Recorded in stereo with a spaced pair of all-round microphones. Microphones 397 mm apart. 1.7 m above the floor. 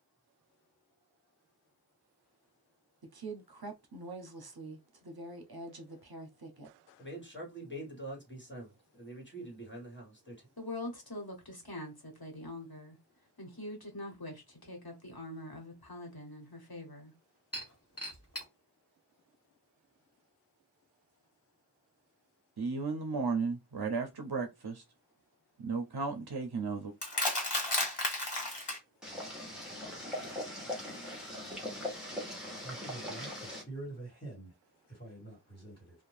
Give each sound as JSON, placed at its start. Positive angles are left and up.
{"t": 3.0, "sound": "a woman speaking", "side_deg": -65, "distance_m": 0.6}
{"t": 7.0, "sound": "a man speaking", "side_deg": 30, "distance_m": 1.3}
{"t": 10.6, "sound": "a woman speaking", "side_deg": 65, "distance_m": 1.0}
{"t": 17.5, "sound": "breaking glass", "side_deg": 35, "distance_m": 1.3}
{"t": 22.6, "sound": "a man speaking", "side_deg": -70, "distance_m": 0.5}
{"t": 27.0, "sound": "crushing", "side_deg": 85, "distance_m": 1.0}
{"t": 29.0, "sound": "boiling", "side_deg": 0, "distance_m": 1.0}
{"t": 32.6, "sound": "a man speaking", "side_deg": 25, "distance_m": 1.7}